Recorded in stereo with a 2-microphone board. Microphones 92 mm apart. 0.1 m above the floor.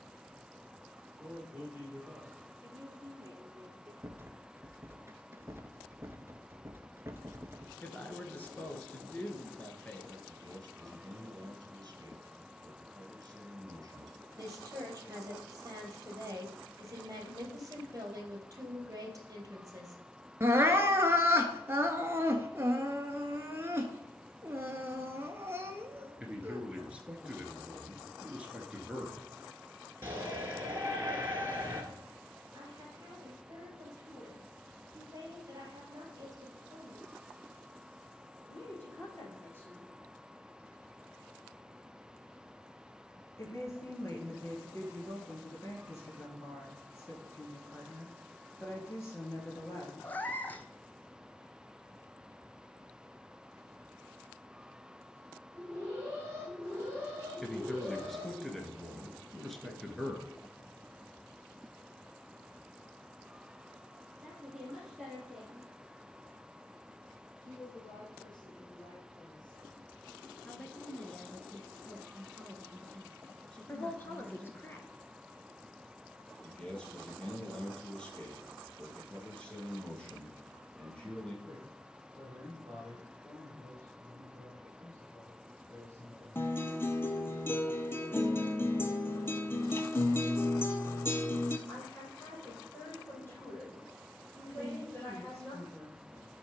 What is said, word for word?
If I were disposed to do that favor, this church, as it stands today, is a magnificent building with two great entrances. And he thoroughly respected everyone. He respected her. It may seem late in the day to bid you welcome to the breakfast of Dunbar, said the junior partner, but I do so nevertheless. If he thoroughly respected everyone, he respected her. That would be a much better thing. He was the right person in the right place. How about India with this court and policy? Her whole policies are crap. The guests were again allowed to escape with the cover set in motion and cheerily prayed.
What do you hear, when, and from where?
1.2 s a man speaking: 15° right (ahead or behind), 3.5 m; by 2.5 s 30° right (ahead or behind), 4 m
2.6 s a woman speaking: 20° right (ahead or behind), 1.2 m
4.0 s a rattle: 30° right (ahead or behind), 0.6 m
7.8 s a man speaking: 15° left (ahead or behind), 1.1 m
10.3 s a man speaking: 35° right (ahead or behind), 2 m
14.4 s a woman speaking: 35° right (ahead or behind), 2.5 m
20.4 s crying: 25° right (ahead or behind), 0.9 m
26.2 s a man speaking: 15° right (ahead or behind), 1.5 m
30.0 s a shout: 25° right (ahead or behind), 1.8 m
32.5 s a woman speaking: 40° right (ahead or behind), 2.0 m
38.5 s a woman speaking: 20° left (ahead or behind), 4 m
43.4 s a woman speaking: 30° left (ahead or behind), 2 m
50.0 s a cat meowing: 20° left (ahead or behind), 0.6 m
55.5 s an alarm: 25° right (ahead or behind), 5.5 m
57.4 s a man speaking: centre (ahead or behind), 1.3 m
64.2 s a woman speaking: 5° right (ahead or behind), 3 m
67.4 s a woman speaking: 50° left (ahead or behind), 2.5 m
70.5 s a woman speaking: 10° left (ahead or behind), 1.1 m
73.7 s a woman speaking: 20° left (ahead or behind), 1.2 m
76.4 s a man speaking: 10° left (ahead or behind), 2.5 m
81.4 s a man speaking: 30° right (ahead or behind), 5.5 m
86.3 s a guitar: 25° left (ahead or behind), 0.8 m
91.7 s a woman speaking: 25° left (ahead or behind), 4 m
94.6 s a woman speaking: 10° left (ahead or behind), 4 m